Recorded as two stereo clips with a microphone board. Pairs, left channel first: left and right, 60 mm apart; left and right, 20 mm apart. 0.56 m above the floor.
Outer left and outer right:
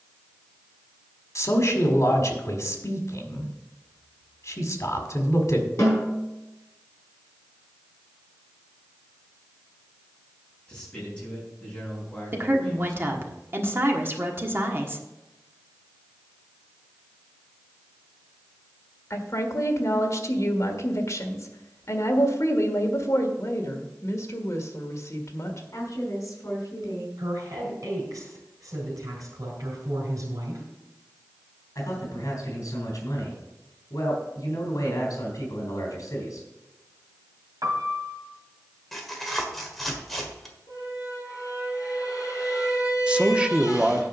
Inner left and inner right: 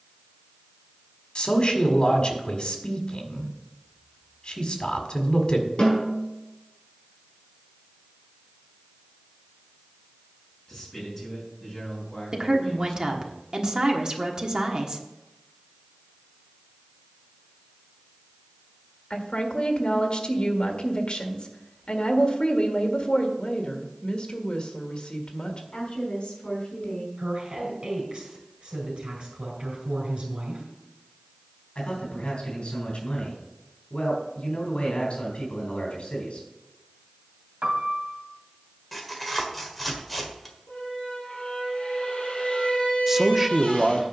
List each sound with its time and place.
1.4 s a man speaking: 55° left (ahead or behind), 1.9 m
5.8 s a snare drum: 45° left (ahead or behind), 5 m
10.7 s a man speaking: 15° left (ahead or behind), 4.5 m
12.3 s a woman speaking: 40° right (ahead or behind), 1.3 m
19.1 s a woman speaking: 55° left (ahead or behind), 1.7 m
23.4 s a woman speaking: 50° left (ahead or behind), 1.7 m
25.7 s a woman speaking: 55° left (ahead or behind), 4 m
27.2 s a woman speaking: 65° right (ahead or behind), 4 m
31.8 s a man speaking: 60° left (ahead or behind), 3.5 m
37.6 s a piano: 65° right (ahead or behind), 1.8 m
38.9 s tearing paper: centre (ahead or behind), 1.6 m
40.7 s a squeak: 70° left (ahead or behind), 4 m
43.1 s a man speaking: 20° right (ahead or behind), 0.7 m